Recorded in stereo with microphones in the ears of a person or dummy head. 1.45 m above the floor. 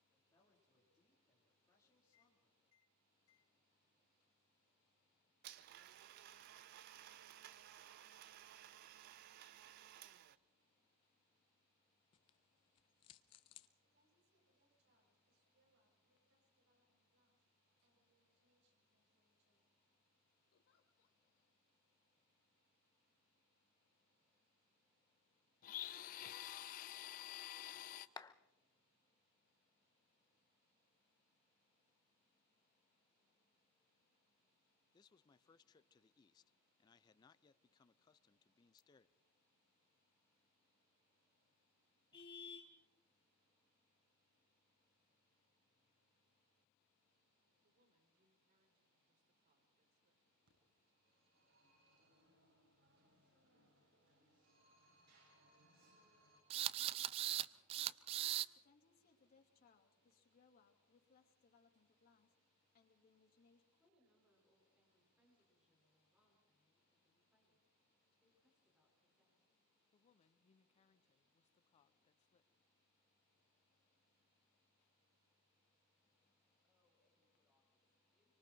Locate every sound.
0.1 s a man speaking: 20° left (ahead or behind), 4 m
2.1 s a microwave: 80° left, 4 m
5.4 s a blender: 50° right (ahead or behind), 0.6 m
12.1 s tearing paper: 30° left (ahead or behind), 0.6 m
13.8 s a woman speaking: 70° right (ahead or behind), 8.5 m
20.5 s a giggle: 65° left (ahead or behind), 2.5 m
25.6 s a blender: 50° left (ahead or behind), 0.9 m
28.2 s a clap: 20° left (ahead or behind), 0.7 m
34.9 s a man speaking: 20° left (ahead or behind), 0.6 m
38.8 s a ringtone: 15° left (ahead or behind), 0.9 m
42.1 s a car horn: 30° left (ahead or behind), 3 m
47.6 s a woman speaking: 45° right (ahead or behind), 3.5 m
50.5 s a phone ringing: 70° right (ahead or behind), 8 m
56.5 s a drill: 35° right (ahead or behind), 0.5 m
58.5 s a woman speaking: 55° left (ahead or behind), 2.5 m
63.7 s a woman speaking: 10° right (ahead or behind), 5.5 m
69.9 s a woman speaking: 40° left (ahead or behind), 1.1 m
76.6 s a woman speaking: 10° right (ahead or behind), 8 m